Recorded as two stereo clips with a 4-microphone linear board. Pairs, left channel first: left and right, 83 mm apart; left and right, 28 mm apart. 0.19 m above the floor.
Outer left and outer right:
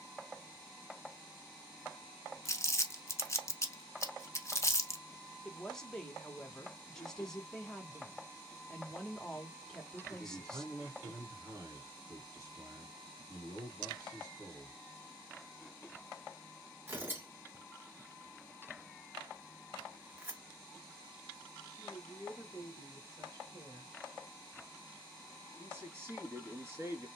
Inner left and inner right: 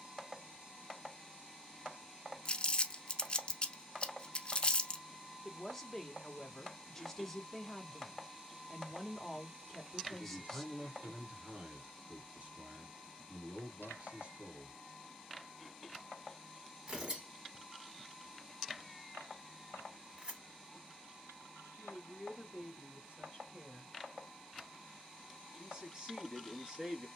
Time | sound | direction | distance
2.5 | crumpling | 35° left (ahead or behind) | 0.7 m
5.5 | a woman speaking | 5° left (ahead or behind) | 1.3 m
10.1 | a man speaking | 55° right (ahead or behind) | 2.5 m
16.9 | tearing paper | 25° right (ahead or behind) | 1.6 m
21.7 | a woman speaking | 45° right (ahead or behind) | 2 m
25.6 | a man speaking | 30° right (ahead or behind) | 1.4 m